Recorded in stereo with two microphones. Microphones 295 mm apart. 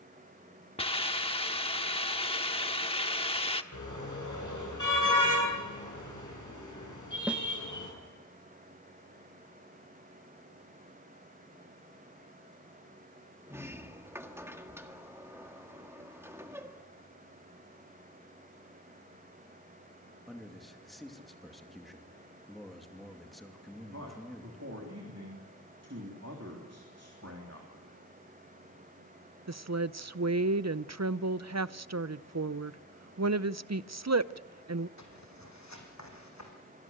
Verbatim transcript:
Under this ceaseless persecution, Laura's morbid self-communion was renewed. Before evening, two others sprang up. The sled swayed and trembled, half started forward. One of his feet slipped and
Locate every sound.
0.8 s a hiss: 20° left (ahead or behind), 1.1 m
3.7 s a car horn: 80° left, 9.5 m
7.3 s a snare drum: 5° right (ahead or behind), 0.8 m
13.5 s a sliding door: 10° right (ahead or behind), 1.7 m
20.3 s a man speaking: centre (ahead or behind), 2.5 m
23.9 s a man speaking: 55° right (ahead or behind), 3.5 m
29.5 s a woman speaking: 60° right (ahead or behind), 0.6 m
35.0 s footsteps: 65° left (ahead or behind), 3 m